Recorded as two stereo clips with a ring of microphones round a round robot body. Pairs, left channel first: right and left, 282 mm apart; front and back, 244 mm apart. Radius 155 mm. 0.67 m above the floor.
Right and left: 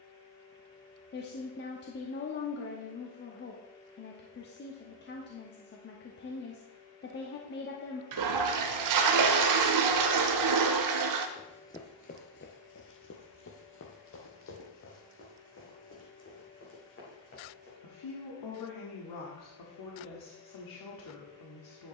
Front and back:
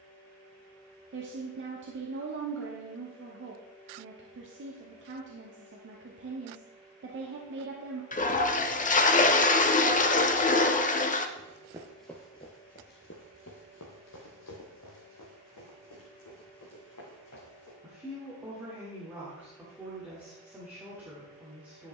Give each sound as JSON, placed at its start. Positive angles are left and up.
{"t": 1.1, "sound": "a woman speaking", "azimuth_deg": -140, "distance_m": 1.0}
{"t": 8.1, "sound": "a toilet flushing", "azimuth_deg": 60, "distance_m": 0.7}
{"t": 11.4, "sound": "running footsteps", "azimuth_deg": 180, "distance_m": 0.7}
{"t": 17.8, "sound": "a woman speaking", "azimuth_deg": -95, "distance_m": 1.4}